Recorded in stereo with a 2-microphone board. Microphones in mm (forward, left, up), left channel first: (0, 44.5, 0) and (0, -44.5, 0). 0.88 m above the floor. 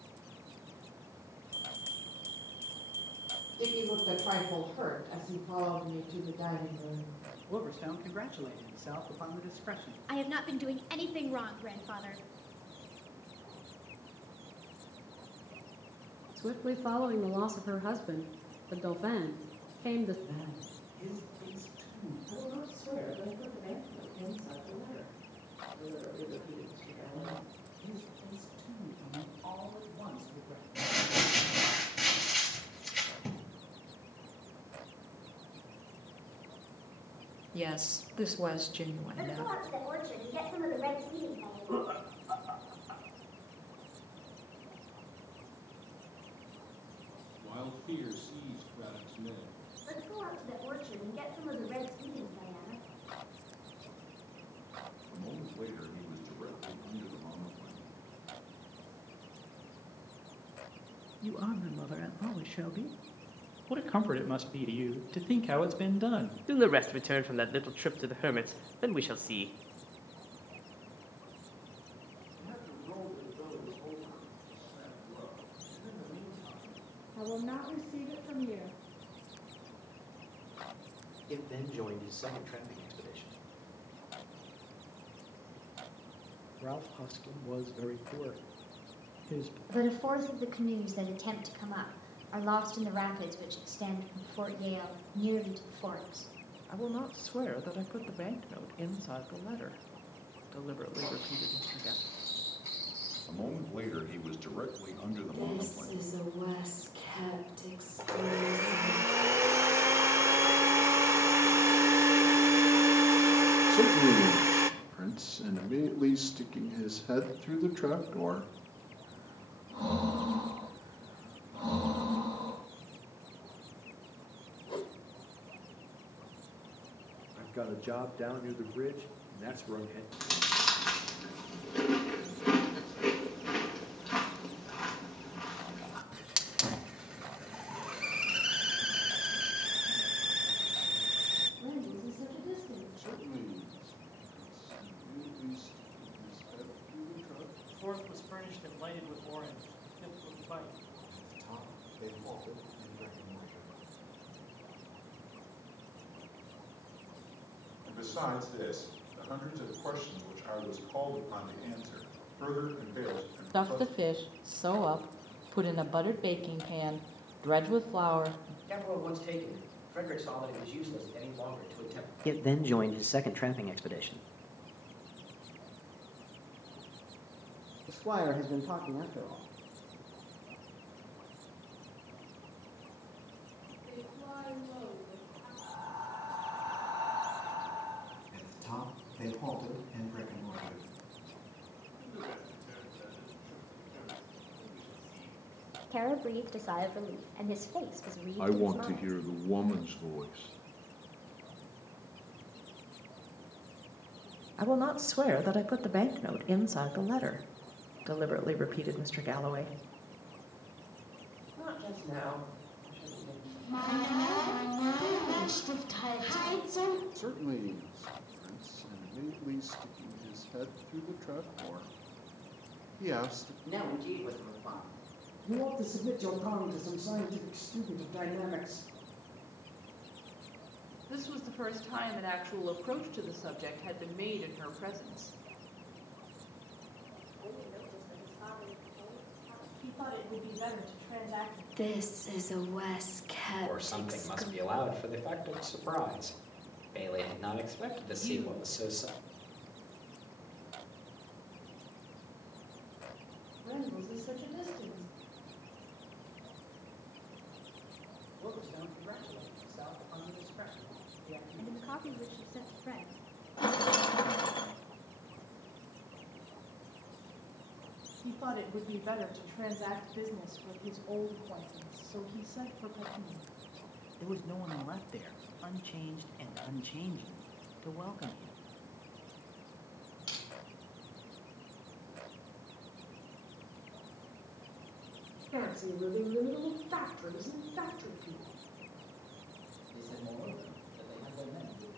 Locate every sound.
1.5 s a bell: 30° right (ahead or behind), 1.0 m
3.6 s a woman speaking: 80° right, 4.5 m
7.5 s a man speaking: 25° right (ahead or behind), 1.3 m
10.1 s a woman speaking: 5° right (ahead or behind), 1.2 m
16.4 s a woman speaking: 35° right (ahead or behind), 0.7 m
20.3 s a man speaking: 35° right (ahead or behind), 4 m
22.3 s a woman speaking: 20° left (ahead or behind), 7.5 m
27.1 s a man speaking: 60° right (ahead or behind), 4.5 m
30.8 s crumpling: 5° right (ahead or behind), 4 m
37.5 s a woman speaking: 10° right (ahead or behind), 1.0 m
39.2 s a woman speaking: 30° right (ahead or behind), 6 m
41.7 s laughter: 50° right (ahead or behind), 1.5 m
47.4 s a man speaking: 65° right (ahead or behind), 1.8 m
49.9 s a woman speaking: 10° right (ahead or behind), 2.5 m
55.1 s a man speaking: 50° right (ahead or behind), 5.5 m
61.2 s a man speaking: 10° right (ahead or behind), 0.7 m
63.7 s a man speaking: 10° right (ahead or behind), 1.0 m
66.5 s a man speaking: 15° right (ahead or behind), 0.6 m
72.4 s a man speaking: 30° right (ahead or behind), 6 m
77.2 s a woman speaking: 10° right (ahead or behind), 1.5 m
81.3 s a man speaking: 15° left (ahead or behind), 2 m
86.6 s a man speaking: 15° left (ahead or behind), 0.8 m
89.7 s a woman speaking: 50° right (ahead or behind), 1.6 m
96.7 s a woman speaking: 15° left (ahead or behind), 0.8 m
100.9 s cutlery clinking: 40° right (ahead or behind), 5 m
103.3 s a man speaking: 5° left (ahead or behind), 1.8 m
105.3 s a woman speaking: 80° right, 5 m
108.0 s a blender: 30° right (ahead or behind), 0.6 m
113.7 s a man speaking: 5° right (ahead or behind), 1.2 m
119.0 s breathing: 65° right (ahead or behind), 7 m
124.7 s a whoosh: 60° left (ahead or behind), 1.0 m
127.3 s a man speaking: 25° right (ahead or behind), 1.2 m
130.1 s chewing: 5° left (ahead or behind), 1.3 m
136.1 s a hiss: 10° right (ahead or behind), 0.7 m
141.6 s a woman speaking: 75° right (ahead or behind), 3 m
143.0 s a man speaking: 5° right (ahead or behind), 2.5 m
147.7 s a man speaking: 5° left (ahead or behind), 1.7 m
151.1 s a man speaking: 70° right (ahead or behind), 3 m
157.8 s a man speaking: 50° right (ahead or behind), 4 m
163.5 s a woman speaking: 60° right (ahead or behind), 0.7 m
168.7 s a man speaking: 10° right (ahead or behind), 4 m
172.2 s a man speaking: 25° left (ahead or behind), 0.6 m
177.9 s a man speaking: 40° right (ahead or behind), 0.9 m
183.8 s a woman speaking: 20° right (ahead or behind), 4 m
185.6 s breathing: 45° right (ahead or behind), 1.6 m
188.3 s a man speaking: 20° left (ahead or behind), 4.5 m
192.0 s a man speaking: 15° right (ahead or behind), 6 m
195.9 s a woman speaking: 30° right (ahead or behind), 1.0 m
198.4 s a man speaking: 15° left (ahead or behind), 0.6 m
204.6 s a woman speaking: 30° right (ahead or behind), 0.9 m
211.6 s a woman speaking: 35° right (ahead or behind), 4 m
213.4 s a cupboard door: 50° left (ahead or behind), 1.6 m
217.2 s a man speaking: 35° right (ahead or behind), 0.9 m
223.6 s a woman speaking: 55° right (ahead or behind), 7 m
225.4 s a man speaking: 40° right (ahead or behind), 1.9 m
231.1 s a woman speaking: 30° right (ahead or behind), 1.9 m
237.4 s a woman speaking: 40° right (ahead or behind), 6 m
239.8 s a woman speaking: 85° right, 5.5 m
241.8 s a woman speaking: 5° left (ahead or behind), 1.4 m
243.5 s a man speaking: 5° left (ahead or behind), 2 m
248.1 s a woman speaking: 20° right (ahead or behind), 1.3 m
253.6 s a woman speaking: 80° right, 3.5 m
258.4 s a man speaking: 75° right (ahead or behind), 3 m
261.6 s a woman speaking: 20° left (ahead or behind), 1.3 m
263.6 s a rattle: 55° left (ahead or behind), 0.8 m
268.2 s a woman speaking: 55° right (ahead or behind), 1.9 m
274.2 s a man speaking: 20° left (ahead or behind), 0.6 m
280.3 s crushing: 60° right (ahead or behind), 4 m
285.5 s a woman speaking: 65° right (ahead or behind), 3.5 m
289.9 s a man speaking: 60° right (ahead or behind), 4 m